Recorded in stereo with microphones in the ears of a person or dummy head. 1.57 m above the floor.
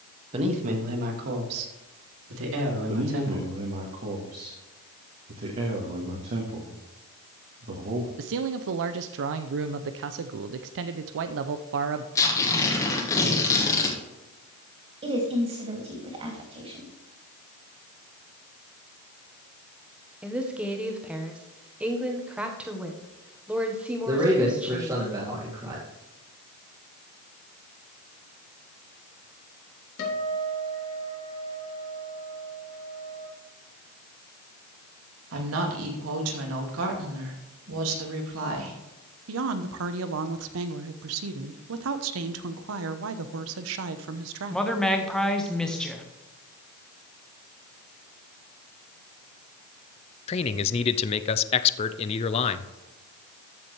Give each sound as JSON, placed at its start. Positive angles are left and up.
{"t": 0.3, "sound": "a man speaking", "side_deg": -35, "distance_m": 1.9}
{"t": 2.9, "sound": "a man speaking", "side_deg": -50, "distance_m": 1.6}
{"t": 8.2, "sound": "a man speaking", "side_deg": -75, "distance_m": 0.6}
{"t": 12.2, "sound": "tearing paper", "side_deg": 20, "distance_m": 3.0}
{"t": 15.0, "sound": "a woman speaking", "side_deg": -30, "distance_m": 2.5}
{"t": 20.2, "sound": "a woman speaking", "side_deg": -5, "distance_m": 1.4}
{"t": 24.1, "sound": "a man speaking", "side_deg": -20, "distance_m": 2.5}
{"t": 30.0, "sound": "a guitar", "side_deg": 65, "distance_m": 3.5}
{"t": 35.3, "sound": "a woman speaking", "side_deg": -85, "distance_m": 2.5}
{"t": 39.3, "sound": "a woman speaking", "side_deg": -80, "distance_m": 1.1}
{"t": 44.5, "sound": "a woman speaking", "side_deg": 5, "distance_m": 1.4}
{"t": 50.3, "sound": "a man speaking", "side_deg": 30, "distance_m": 0.6}